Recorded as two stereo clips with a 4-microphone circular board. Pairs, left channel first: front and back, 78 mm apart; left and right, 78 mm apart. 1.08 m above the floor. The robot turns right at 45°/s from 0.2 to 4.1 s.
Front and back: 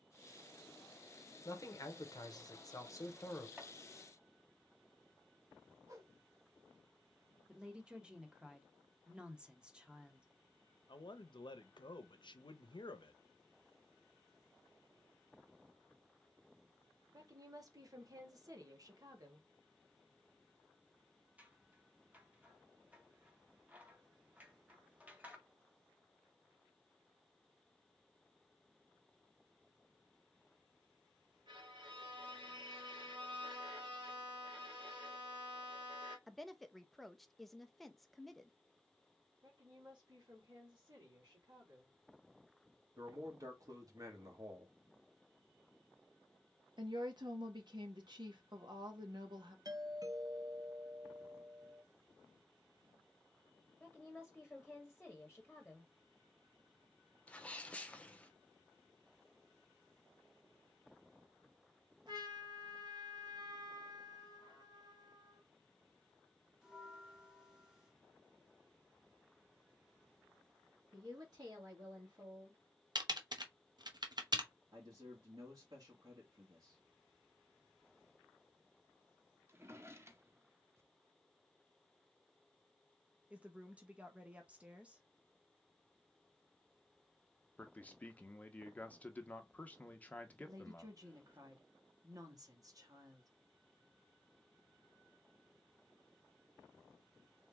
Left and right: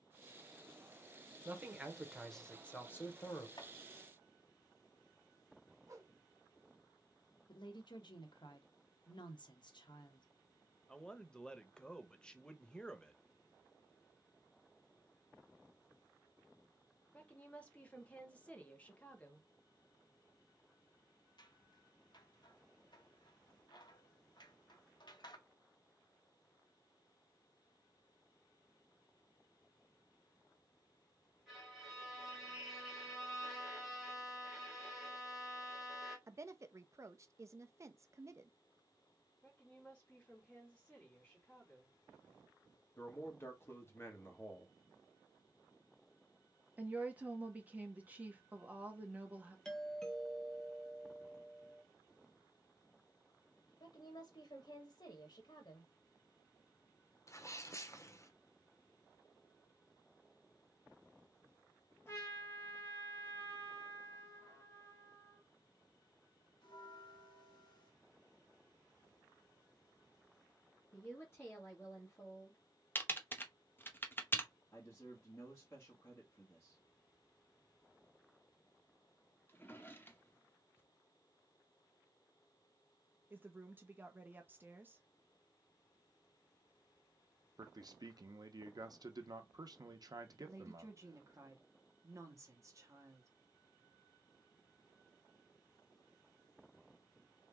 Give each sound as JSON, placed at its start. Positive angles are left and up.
{"t": 1.4, "sound": "a man speaking", "azimuth_deg": -35, "distance_m": 1.1}
{"t": 3.6, "sound": "chopping", "azimuth_deg": 105, "distance_m": 1.9}
{"t": 5.9, "sound": "a whoosh", "azimuth_deg": -135, "distance_m": 2.5}
{"t": 7.5, "sound": "a woman speaking", "azimuth_deg": 100, "distance_m": 1.0}
{"t": 10.9, "sound": "a man speaking", "azimuth_deg": 10, "distance_m": 0.6}
{"t": 17.1, "sound": "a woman speaking", "azimuth_deg": 160, "distance_m": 1.0}
{"t": 21.4, "sound": "scissors", "azimuth_deg": 110, "distance_m": 0.9}
{"t": 31.5, "sound": "a violin", "azimuth_deg": -175, "distance_m": 1.8}
{"t": 36.3, "sound": "a woman speaking", "azimuth_deg": -90, "distance_m": 0.5}
{"t": 39.4, "sound": "a woman speaking", "azimuth_deg": 165, "distance_m": 2.5}
{"t": 43.0, "sound": "a man speaking", "azimuth_deg": 145, "distance_m": 1.6}
{"t": 46.8, "sound": "a woman speaking", "azimuth_deg": -160, "distance_m": 1.2}
{"t": 49.6, "sound": "a doorbell", "azimuth_deg": 170, "distance_m": 0.8}
{"t": 53.8, "sound": "a woman speaking", "azimuth_deg": 75, "distance_m": 1.0}
{"t": 57.3, "sound": "a sneeze", "azimuth_deg": 65, "distance_m": 0.9}
{"t": 62.1, "sound": "a trumpet", "azimuth_deg": 155, "distance_m": 2.0}
{"t": 66.6, "sound": "a bell", "azimuth_deg": 95, "distance_m": 1.6}
{"t": 70.9, "sound": "a woman speaking", "azimuth_deg": 150, "distance_m": 1.5}
{"t": 73.0, "sound": "typing on a keyboard", "azimuth_deg": 155, "distance_m": 0.7}
{"t": 74.7, "sound": "a man speaking", "azimuth_deg": 150, "distance_m": 1.5}
{"t": 79.5, "sound": "a drawer", "azimuth_deg": 140, "distance_m": 0.7}
{"t": 83.3, "sound": "a woman speaking", "azimuth_deg": -125, "distance_m": 0.8}
{"t": 87.6, "sound": "a man speaking", "azimuth_deg": -70, "distance_m": 0.8}
{"t": 90.4, "sound": "a woman speaking", "azimuth_deg": -140, "distance_m": 1.2}